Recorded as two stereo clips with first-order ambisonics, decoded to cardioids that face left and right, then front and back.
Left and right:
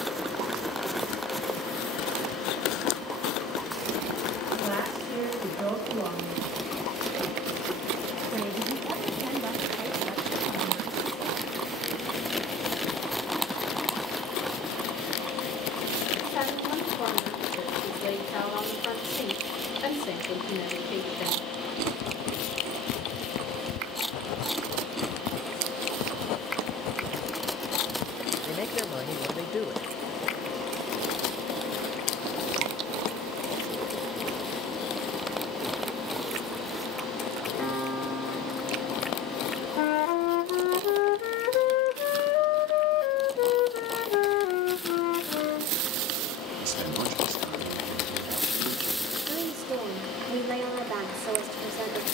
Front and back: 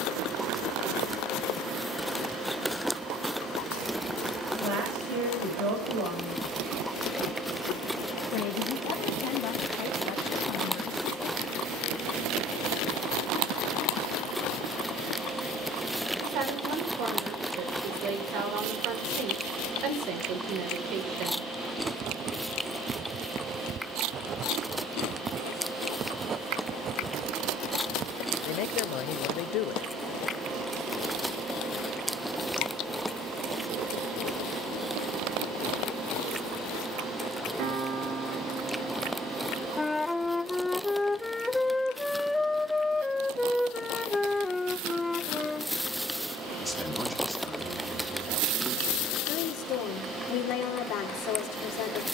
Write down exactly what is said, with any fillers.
Last year we drove to Long Beach. Did you ever send us kites up to summer? Having one corner is laid out on the front seat and simply to meditate them. They make their money when they do it.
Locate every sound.
4.6 s a woman speaking: 170° right, 9.5 m
8.3 s a woman speaking: 15° right, 2 m
16.2 s a woman speaking: 145° left, 5.5 m
21.8 s writing: 115° left, 0.5 m
28.4 s a man speaking: 20° left, 0.6 m
32.6 s dripping: 40° right, 0.8 m
37.6 s a piano: 170° left, 5 m
39.8 s a flute: 85° left, 0.5 m
46.6 s a man speaking: 90° right, 4 m
49.3 s a woman speaking: 35° right, 5 m